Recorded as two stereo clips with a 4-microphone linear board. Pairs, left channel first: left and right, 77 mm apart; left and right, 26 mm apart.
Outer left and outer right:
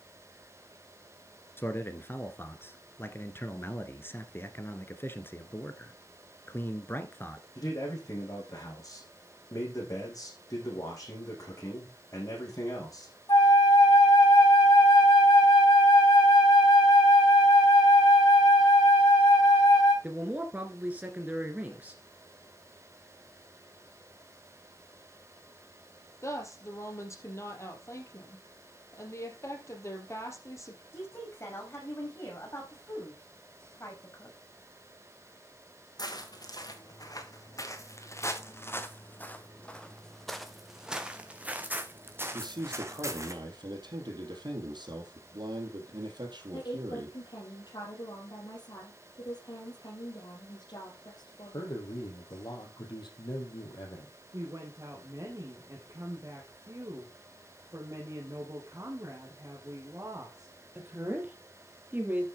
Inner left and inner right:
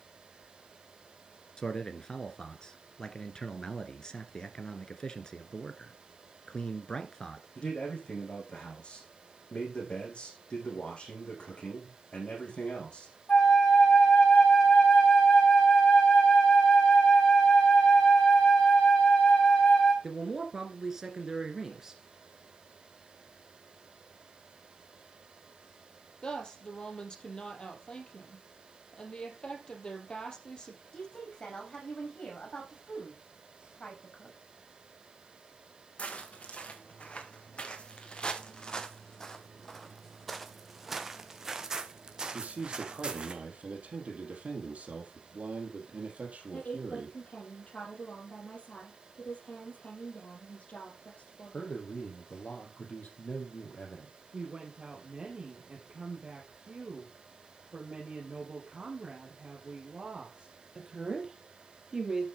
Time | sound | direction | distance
1.6 | a man speaking | 30° left (ahead or behind) | 1.5 m
7.5 | a man speaking | 50° left (ahead or behind) | 6 m
13.3 | a flute | 80° left | 5.5 m
20.0 | a man speaking | 20° right (ahead or behind) | 1.8 m
26.2 | a woman speaking | 40° left (ahead or behind) | 3.5 m
30.9 | a woman speaking | 35° left (ahead or behind) | 6.5 m
36.0 | footsteps | 60° left (ahead or behind) | 3 m
42.3 | a man speaking | 70° right (ahead or behind) | 3.5 m
46.5 | a woman speaking | 65° left (ahead or behind) | 4.5 m
51.5 | a man speaking | 70° left (ahead or behind) | 4 m
54.3 | a woman speaking | 45° right (ahead or behind) | 3.5 m
60.8 | a woman speaking | 25° right (ahead or behind) | 3.5 m